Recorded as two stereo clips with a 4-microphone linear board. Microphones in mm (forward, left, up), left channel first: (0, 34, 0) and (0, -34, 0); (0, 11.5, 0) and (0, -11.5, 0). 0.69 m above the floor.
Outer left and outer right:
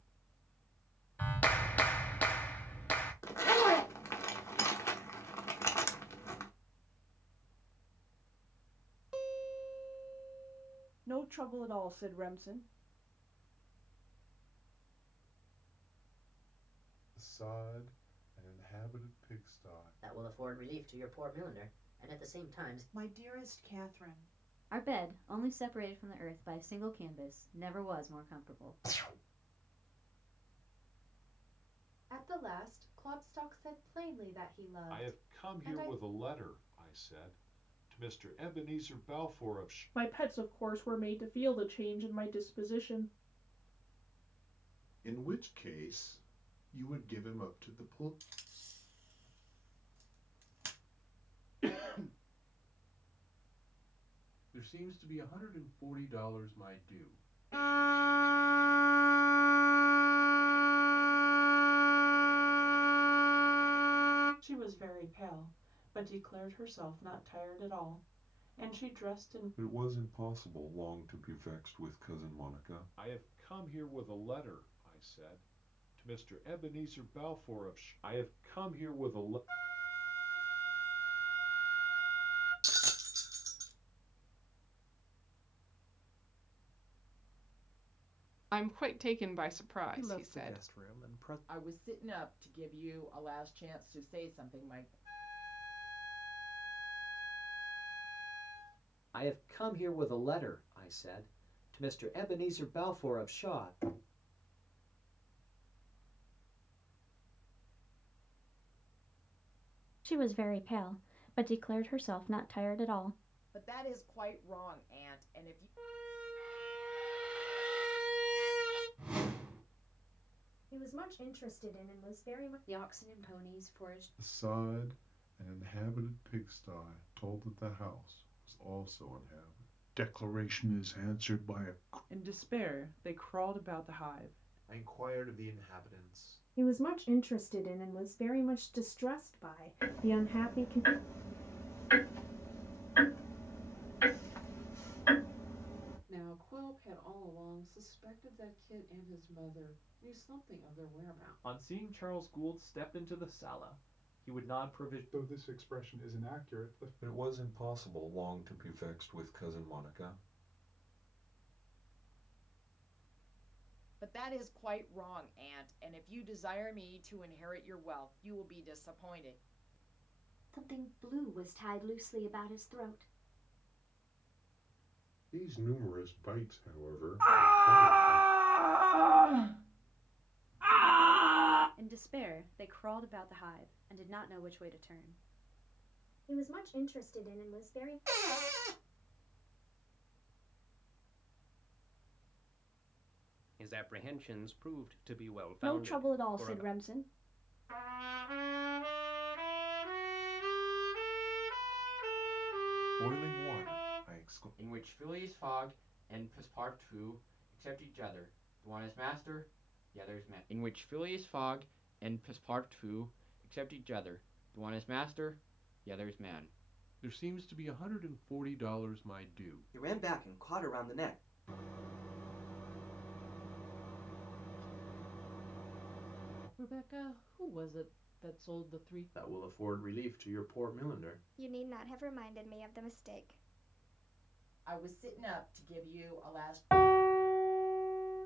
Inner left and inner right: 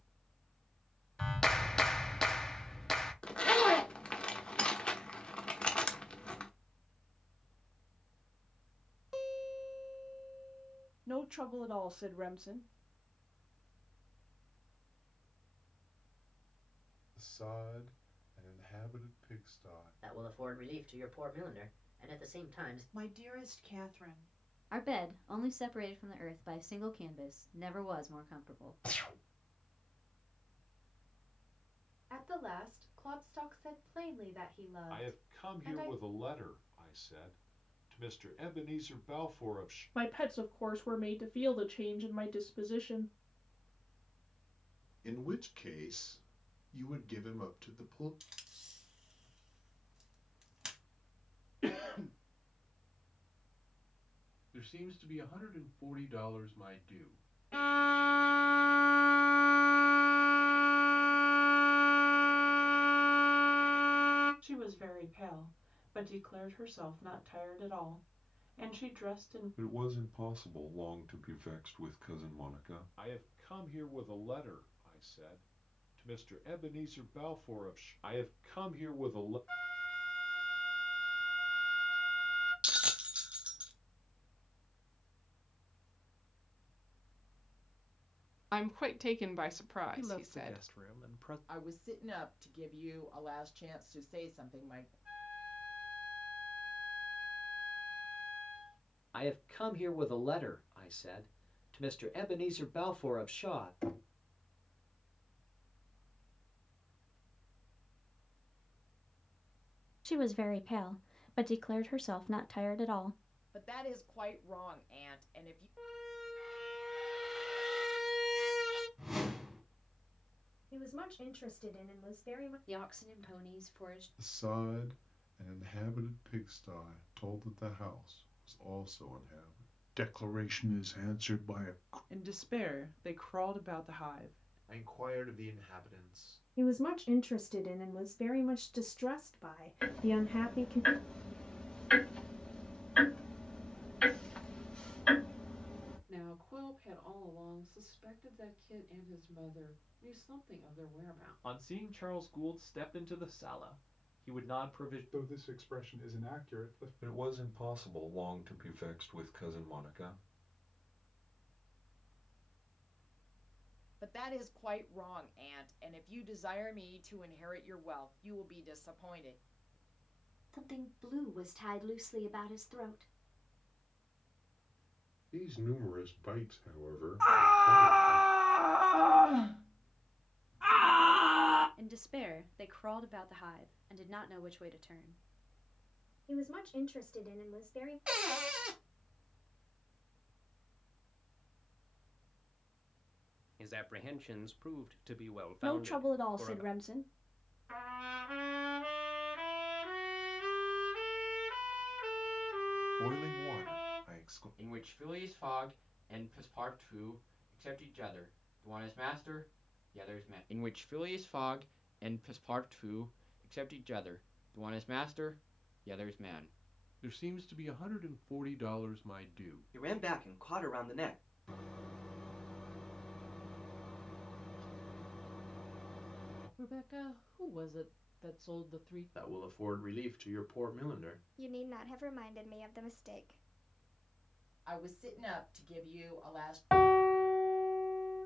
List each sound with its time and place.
1.2 s a clap: 25° left (ahead or behind), 1.1 m
3.2 s a zipper: 45° left (ahead or behind), 0.8 m
9.1 s a guitar: 10° right (ahead or behind), 1.1 m
11.1 s a woman speaking: 35° right (ahead or behind), 0.9 m
17.1 s a man speaking: 45° left (ahead or behind), 2.5 m
20.0 s a man speaking: 70° right (ahead or behind), 2 m
22.9 s a woman speaking: 40° right (ahead or behind), 1.6 m
24.7 s a woman speaking: 35° right (ahead or behind), 0.8 m
28.8 s a gunshot: 65° left (ahead or behind), 1.6 m
32.1 s a woman speaking: 70° right (ahead or behind), 2.5 m
34.9 s a man speaking: 5° right (ahead or behind), 1.7 m
40.0 s a woman speaking: 40° left (ahead or behind), 0.8 m
45.0 s a man speaking: 30° left (ahead or behind), 1.4 m
48.2 s tape being pulled: 35° right (ahead or behind), 1.7 m
51.6 s a cough: 5° left (ahead or behind), 1.0 m
54.5 s a man speaking: 60° left (ahead or behind), 2.0 m
57.5 s a violin: 55° left (ahead or behind), 1.0 m
64.4 s a woman speaking: 80° right, 3 m
69.6 s a man speaking: 50° right (ahead or behind), 1.2 m
73.0 s a man speaking: 5° left (ahead or behind), 1.0 m
78.0 s a man speaking: 35° right (ahead or behind), 1.1 m
79.5 s a flute: 50° left (ahead or behind), 1.5 m
82.6 s a bell: 50° right (ahead or behind), 0.7 m
88.5 s a woman speaking: 10° right (ahead or behind), 0.6 m
90.0 s a man speaking: 50° left (ahead or behind), 0.7 m
91.5 s a woman speaking: 20° right (ahead or behind), 0.8 m
95.0 s a flute: 85° right, 2.5 m
99.1 s a man speaking: 50° left (ahead or behind), 1.0 m
103.8 s knocking: 40° left (ahead or behind), 0.6 m
110.0 s a woman speaking: 20° left (ahead or behind), 0.6 m
113.5 s a woman speaking: 45° left (ahead or behind), 1.0 m
115.8 s a squeak: 15° right (ahead or behind), 0.7 m
119.0 s a whoosh: 20° right (ahead or behind), 2 m
120.7 s a woman speaking: 50° left (ahead or behind), 1.8 m
122.7 s a woman speaking: 40° left (ahead or behind), 1.3 m
124.2 s a man speaking: 30° right (ahead or behind), 1.2 m
130.0 s a man speaking: 15° left (ahead or behind), 0.9 m
132.1 s a woman speaking: 30° right (ahead or behind), 0.7 m
134.7 s a man speaking: 50° right (ahead or behind), 1.8 m
136.6 s a woman speaking: 30° left (ahead or behind), 0.7 m
139.8 s ticking: 45° left (ahead or behind), 1.4 m
146.1 s a woman speaking: 65° right (ahead or behind), 2.5 m
151.4 s a man speaking: 40° left (ahead or behind), 1.1 m
155.1 s a man speaking: 25° right (ahead or behind), 1.9 m
157.0 s a man speaking: 75° right (ahead or behind), 2.5 m
164.0 s a woman speaking: 5° left (ahead or behind), 0.9 m
170.5 s a woman speaking: 25° right (ahead or behind), 1.5 m
175.3 s a man speaking: 55° left (ahead or behind), 2.5 m
177.2 s a scream: 25° right (ahead or behind), 0.6 m
181.8 s a woman speaking: 30° right (ahead or behind), 0.8 m
186.3 s a woman speaking: 55° left (ahead or behind), 1.5 m
188.1 s a cupboard door: 50° right (ahead or behind), 1.4 m
193.6 s a man speaking: 15° right (ahead or behind), 0.7 m
195.6 s a woman speaking: 20° left (ahead or behind), 0.9 m
197.7 s a trumpet: 65° right (ahead or behind), 2.5 m
203.0 s a man speaking: 25° right (ahead or behind), 0.9 m
204.6 s a man speaking: 50° right (ahead or behind), 3 m
210.5 s a man speaking: 20° right (ahead or behind), 0.5 m
217.0 s a man speaking: 5° left (ahead or behind), 0.6 m
219.7 s a man speaking: 65° left (ahead or behind), 1.2 m
221.5 s a microwave: 20° left (ahead or behind), 2.5 m
226.6 s a woman speaking: 10° left (ahead or behind), 0.6 m
229.2 s a man speaking: 40° left (ahead or behind), 1.5 m
231.4 s a woman speaking: 5° right (ahead or behind), 0.8 m
234.7 s a woman speaking: 30° right (ahead or behind), 2.5 m
236.7 s a piano: 25° left (ahead or behind), 0.8 m